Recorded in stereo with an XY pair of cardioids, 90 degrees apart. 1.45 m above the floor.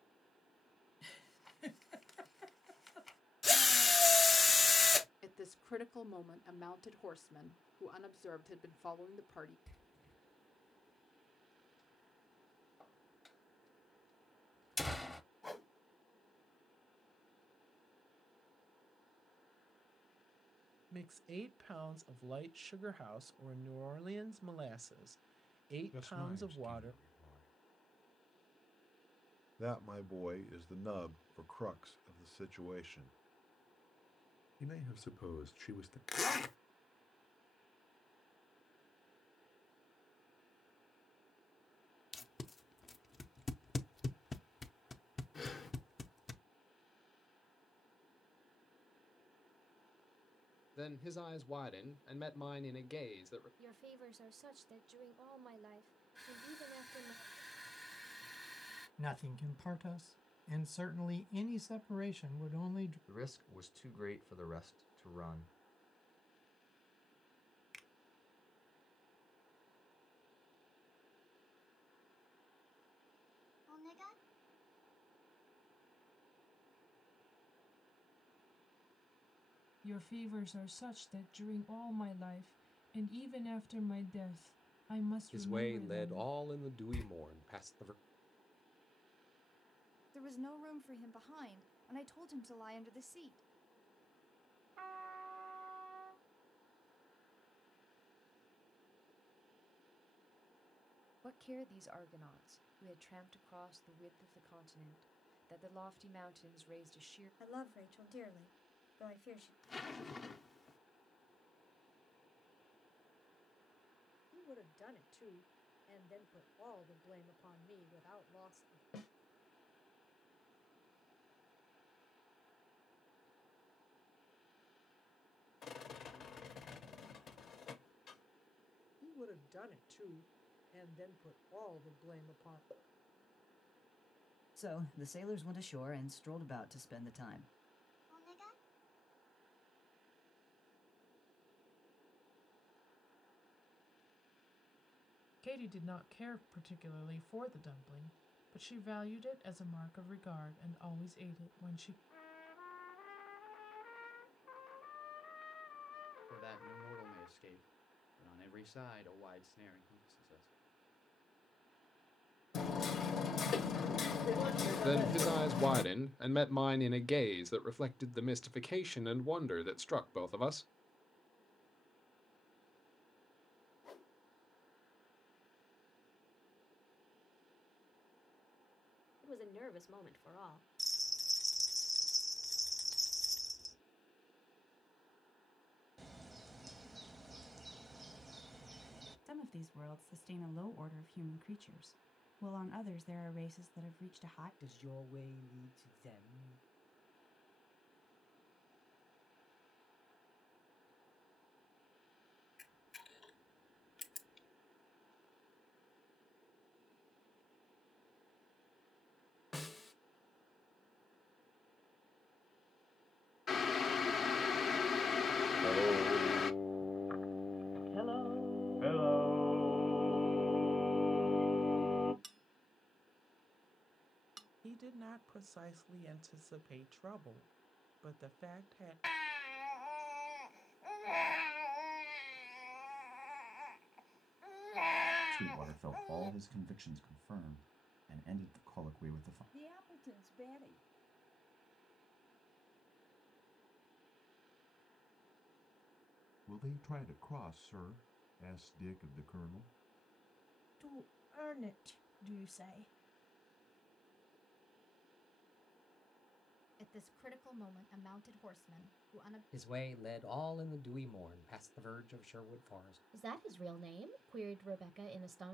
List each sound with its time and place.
1.0 s a giggle: 20° left, 1.0 m
3.4 s a drill: 35° left, 0.5 m
5.2 s a woman speaking: 45° left, 0.6 m
9.7 s a door slam: 10° left, 0.7 m
15.4 s a whoosh: 25° left, 1.0 m
20.9 s a woman speaking: 40° right, 0.6 m
25.9 s a man speaking: 40° left, 0.8 m
29.6 s a man speaking: 5° right, 0.5 m
34.6 s a man speaking: 50° left, 0.7 m
36.1 s a zipper: 45° left, 0.6 m
42.1 s tape being pulled: 30° left, 0.5 m
45.3 s breathing: 40° left, 0.7 m
50.8 s a man speaking: 25° left, 0.7 m
53.6 s a woman speaking: 55° right, 0.5 m
56.1 s crushing: 5° right, 0.7 m
59.0 s a man speaking: 25° left, 1.0 m
63.1 s a man speaking: 15° left, 0.9 m
67.7 s a finger snap: straight ahead, 0.6 m
73.7 s a woman speaking: 20° left, 1.0 m
79.8 s a woman speaking: 20° left, 1.0 m
85.3 s a man speaking: 10° left, 0.5 m
86.9 s a door slam: 25° left, 1.0 m
90.1 s a woman speaking: 5° right, 0.6 m
94.8 s a trumpet: 65° right, 0.6 m
101.2 s a woman speaking: 5° right, 0.6 m
107.4 s a woman speaking: 60° left, 0.8 m
109.6 s a zipper: 40° left, 0.6 m
114.3 s a woman speaking: 40° left, 0.7 m
118.9 s a snare drum: 65° left, 0.7 m
125.6 s a rattle: 65° left, 0.7 m
129.0 s a woman speaking: 25° left, 0.7 m
132.7 s a pop: 20° left, 0.7 m
134.6 s a man speaking: 35° left, 0.9 m
138.1 s a woman speaking: 20° left, 0.9 m
145.4 s a woman speaking: 30° left, 0.9 m
152.1 s a trumpet: 65° left, 0.6 m
156.3 s a man speaking: 70° left, 0.7 m
162.5 s hammering: 65° left, 0.7 m
164.8 s a man speaking: 10° left, 0.5 m
173.8 s a whoosh: 50° left, 0.5 m
179.2 s a woman speaking: 35° left, 0.7 m
180.8 s a bell: 5° left, 0.5 m
186.0 s a bird: 20° right, 0.6 m
189.3 s a woman speaking: 20° left, 1.0 m
194.6 s a man speaking: 45° left, 0.8 m
202.6 s a camera shutter: 40° left, 0.8 m
209.5 s a snare drum: 25° left, 0.7 m
213.5 s boiling: 55° left, 0.6 m
215.5 s singing: 20° left, 0.7 m
222.2 s a bell: 25° right, 0.6 m
224.6 s a woman speaking: 45° right, 0.5 m
229.0 s a baby crying: 25° left, 1.0 m
235.3 s a man speaking: 55° right, 0.7 m
239.5 s a woman speaking: 5° right, 0.7 m
246.5 s a man speaking: 25° left, 0.9 m
250.8 s a woman speaking: 20° left, 0.9 m
256.8 s a woman speaking: 20° left, 0.9 m
259.5 s a man speaking: 40° left, 0.8 m
263.1 s a woman speaking: 50° right, 0.6 m